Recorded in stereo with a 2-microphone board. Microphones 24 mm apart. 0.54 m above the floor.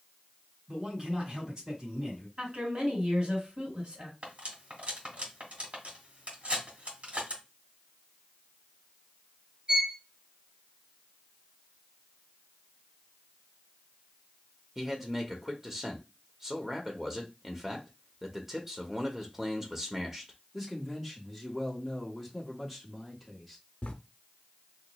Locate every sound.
0.7 s a man speaking: 30° right (ahead or behind), 1.7 m
2.4 s a woman speaking: 55° right (ahead or behind), 2.5 m
4.2 s cutlery clinking: 70° right (ahead or behind), 1.5 m
9.7 s a violin: 35° right (ahead or behind), 1.0 m
14.8 s a man speaking: 20° right (ahead or behind), 0.7 m
20.5 s a man speaking: 10° right (ahead or behind), 1.3 m
23.8 s writing: 80° left, 0.6 m